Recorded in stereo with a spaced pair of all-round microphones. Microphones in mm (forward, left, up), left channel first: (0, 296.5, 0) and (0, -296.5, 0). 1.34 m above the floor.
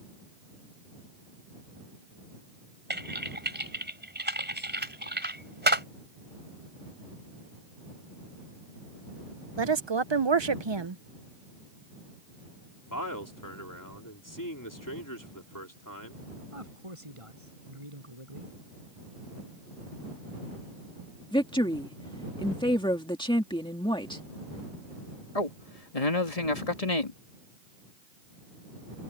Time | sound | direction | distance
2.9 | typing on a keyboard | 15° right (ahead or behind) | ?
9.6 | a woman speaking | 45° right (ahead or behind) | ?
12.9 | a man speaking | 30° left (ahead or behind) | ?
16.5 | a man speaking | 60° right (ahead or behind) | ?
21.3 | a woman speaking | 10° left (ahead or behind) | ?
25.4 | a man speaking | 80° left | ?